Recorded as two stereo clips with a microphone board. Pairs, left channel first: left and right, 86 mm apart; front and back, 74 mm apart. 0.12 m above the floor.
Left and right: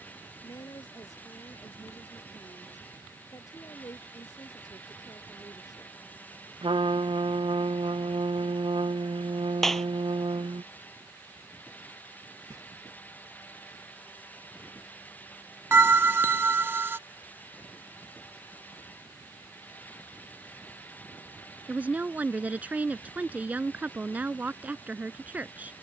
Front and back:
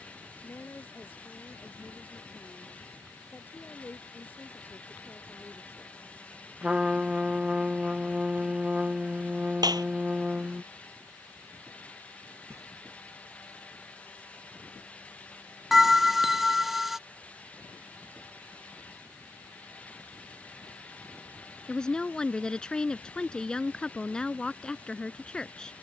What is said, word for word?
Manners as far as management teams, but T L is insensitive to careful leadership. It was no wonder that a train of twenty young couple now walked after her to church.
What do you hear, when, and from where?
0.4 s a woman speaking: 60° left
6.6 s a trumpet: 100° right
9.6 s a clap: 175° left
12.5 s a splash: 130° right
15.7 s a bell: 95° right
21.7 s a woman speaking: 60° right